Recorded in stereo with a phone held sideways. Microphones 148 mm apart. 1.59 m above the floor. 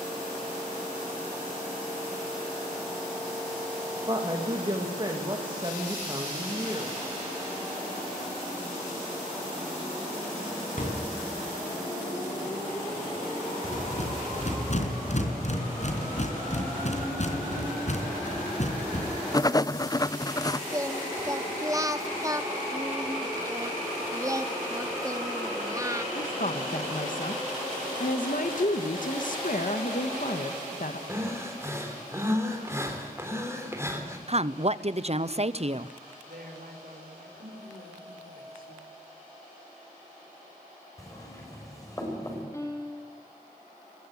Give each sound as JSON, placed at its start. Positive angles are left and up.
{"t": 4.1, "sound": "a woman speaking", "side_deg": -30, "distance_m": 2.0}
{"t": 10.8, "sound": "a thud", "side_deg": 60, "distance_m": 5.5}
{"t": 13.6, "sound": "a rattle", "side_deg": 50, "distance_m": 3.5}
{"t": 19.3, "sound": "writing", "side_deg": 25, "distance_m": 0.5}
{"t": 20.7, "sound": "singing", "side_deg": -20, "distance_m": 1.3}
{"t": 26.1, "sound": "a woman speaking", "side_deg": 65, "distance_m": 1.3}
{"t": 31.1, "sound": "breathing", "side_deg": -20, "distance_m": 3.5}
{"t": 34.3, "sound": "a woman speaking", "side_deg": -45, "distance_m": 0.7}
{"t": 36.2, "sound": "a woman speaking", "side_deg": -80, "distance_m": 4.5}
{"t": 41.0, "sound": "knocking", "side_deg": 20, "distance_m": 6.5}
{"t": 42.5, "sound": "a piano", "side_deg": 20, "distance_m": 3.0}